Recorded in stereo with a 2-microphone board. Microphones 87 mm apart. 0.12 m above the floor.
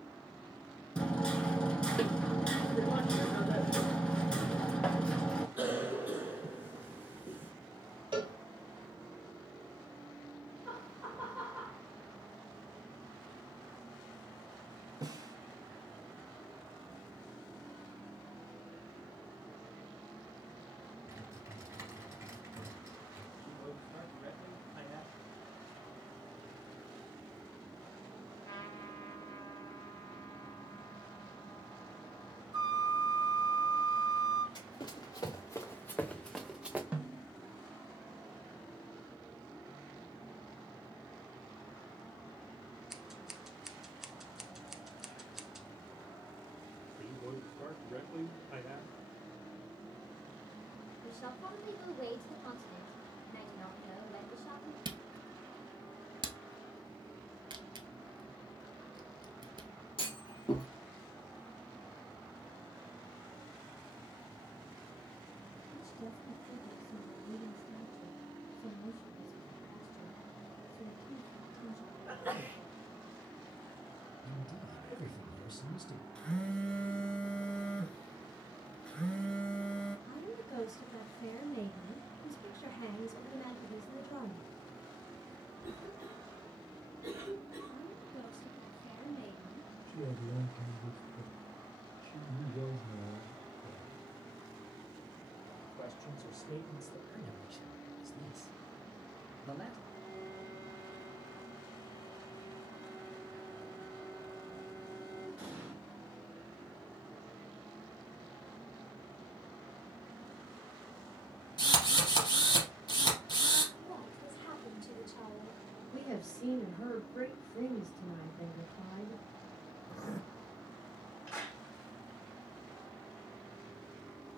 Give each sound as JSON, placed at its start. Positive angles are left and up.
{"t": 0.9, "sound": "hammering", "side_deg": 10, "distance_m": 0.7}
{"t": 5.6, "sound": "a cough", "side_deg": -20, "distance_m": 1.2}
{"t": 8.1, "sound": "a cowbell", "side_deg": -65, "distance_m": 1.4}
{"t": 10.7, "sound": "laughter", "side_deg": -15, "distance_m": 1.5}
{"t": 15.0, "sound": "a snare drum", "side_deg": -45, "distance_m": 0.7}
{"t": 21.1, "sound": "typing on a keyboard", "side_deg": -30, "distance_m": 1.7}
{"t": 23.4, "sound": "a man speaking", "side_deg": -20, "distance_m": 1.1}
{"t": 28.4, "sound": "a trumpet", "side_deg": 40, "distance_m": 1.0}
{"t": 32.5, "sound": "a flute", "side_deg": -60, "distance_m": 1.0}
{"t": 34.5, "sound": "running footsteps", "side_deg": 60, "distance_m": 1.2}
{"t": 36.9, "sound": "a snare drum", "side_deg": -15, "distance_m": 0.9}
{"t": 42.9, "sound": "scissors", "side_deg": -5, "distance_m": 0.6}
{"t": 46.9, "sound": "a man speaking", "side_deg": -10, "distance_m": 1.6}
{"t": 51.0, "sound": "a woman speaking", "side_deg": 25, "distance_m": 1.9}
{"t": 54.9, "sound": "a camera shutter", "side_deg": -60, "distance_m": 0.7}
{"t": 60.0, "sound": "a clunk", "side_deg": 80, "distance_m": 1.2}
{"t": 65.7, "sound": "a woman speaking", "side_deg": 40, "distance_m": 2.5}
{"t": 72.1, "sound": "a sneeze", "side_deg": -20, "distance_m": 1.1}
{"t": 74.2, "sound": "a man speaking", "side_deg": 55, "distance_m": 2.5}
{"t": 76.2, "sound": "a phone buzzing", "side_deg": 10, "distance_m": 0.6}
{"t": 80.1, "sound": "a woman speaking", "side_deg": 40, "distance_m": 1.3}
{"t": 85.6, "sound": "a cough", "side_deg": -30, "distance_m": 1.9}
{"t": 87.7, "sound": "a woman speaking", "side_deg": 45, "distance_m": 1.9}
{"t": 89.9, "sound": "a man speaking", "side_deg": 40, "distance_m": 2.5}
{"t": 95.5, "sound": "a man speaking", "side_deg": 45, "distance_m": 1.5}
{"t": 97.1, "sound": "a man speaking", "side_deg": -5, "distance_m": 1.1}
{"t": 99.9, "sound": "a violin", "side_deg": 45, "distance_m": 2.0}
{"t": 105.4, "sound": "an explosion", "side_deg": -20, "distance_m": 1.6}
{"t": 111.6, "sound": "a drill", "side_deg": 50, "distance_m": 2.5}
{"t": 113.7, "sound": "a woman speaking", "side_deg": 50, "distance_m": 2.5}
{"t": 115.9, "sound": "a woman speaking", "side_deg": 45, "distance_m": 2.0}
{"t": 119.9, "sound": "writing", "side_deg": 35, "distance_m": 0.6}
{"t": 121.3, "sound": "a clap", "side_deg": 25, "distance_m": 1.4}